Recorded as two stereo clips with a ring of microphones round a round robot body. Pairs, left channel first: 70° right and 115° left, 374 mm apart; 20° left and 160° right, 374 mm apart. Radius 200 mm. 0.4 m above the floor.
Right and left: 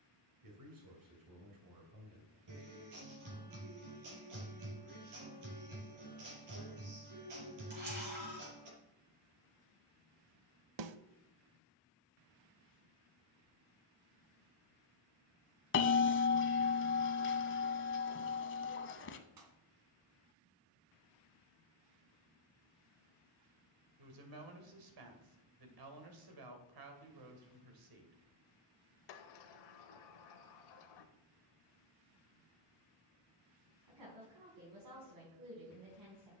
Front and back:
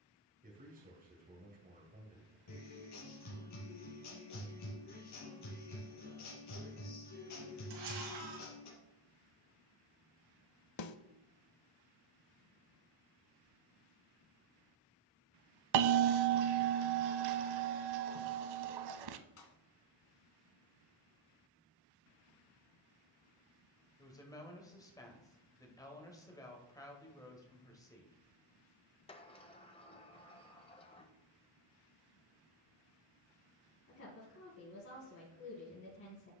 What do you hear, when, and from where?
0.4 s a man speaking: 135° left, 2.5 m
2.5 s a guitar: 70° left, 4.5 m
7.7 s a camera shutter: 175° left, 6 m
10.8 s a snare drum: 70° left, 0.6 m
15.7 s a bell: 130° right, 0.8 m
19.4 s a pop: 75° left, 2.5 m
24.0 s a woman speaking: 100° left, 2.5 m
29.1 s a sliding door: 55° right, 1.2 m
33.9 s a woman speaking: 80° left, 4.5 m